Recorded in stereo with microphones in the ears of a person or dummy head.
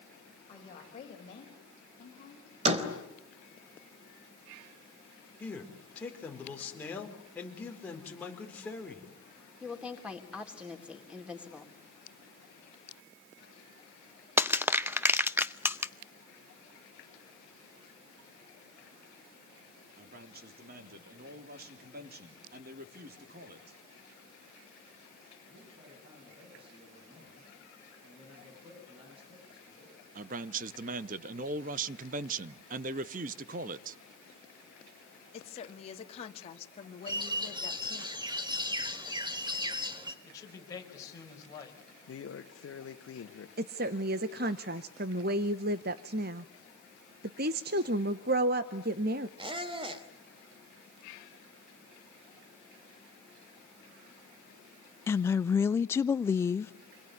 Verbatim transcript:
Are you afraid of men? Here, take them, little snail, and give them to my good fairy. You will think my obstinacy invincible. Our branch is demanded in all Russian convention, and they refuse to call it. Our branch is demanded in all Russian convention, and they refuse to call it. It certainly is a contrast from the way you've lived out here. It should be baked as soon as light. New York thoroughly cleaned her. It certainly is a contrast from the way you've lived up to now. But these children will grow up and get married. Am I really to believe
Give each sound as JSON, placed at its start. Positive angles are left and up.
{"t": 0.5, "sound": "a woman speaking", "side_deg": 30, "distance_m": 5.0}
{"t": 2.6, "sound": "a door slam", "side_deg": -35, "distance_m": 3.0}
{"t": 5.4, "sound": "a man speaking", "side_deg": 10, "distance_m": 4.5}
{"t": 9.6, "sound": "a woman speaking", "side_deg": -5, "distance_m": 4.0}
{"t": 14.4, "sound": "crushing", "side_deg": -15, "distance_m": 0.6}
{"t": 20.0, "sound": "a man speaking", "side_deg": -55, "distance_m": 3.0}
{"t": 25.5, "sound": "a man speaking", "side_deg": -30, "distance_m": 9.0}
{"t": 30.1, "sound": "a man speaking", "side_deg": -45, "distance_m": 0.8}
{"t": 35.3, "sound": "a woman speaking", "side_deg": 40, "distance_m": 2.5}
{"t": 37.1, "sound": "a bird", "side_deg": -25, "distance_m": 1.7}
{"t": 40.2, "sound": "a man speaking", "side_deg": 20, "distance_m": 6.5}
{"t": 42.1, "sound": "a man speaking", "side_deg": 65, "distance_m": 1.5}
{"t": 43.6, "sound": "a woman speaking", "side_deg": -50, "distance_m": 0.9}
{"t": 49.4, "sound": "a squeak", "side_deg": -30, "distance_m": 2.5}
{"t": 55.1, "sound": "a woman speaking", "side_deg": 10, "distance_m": 0.5}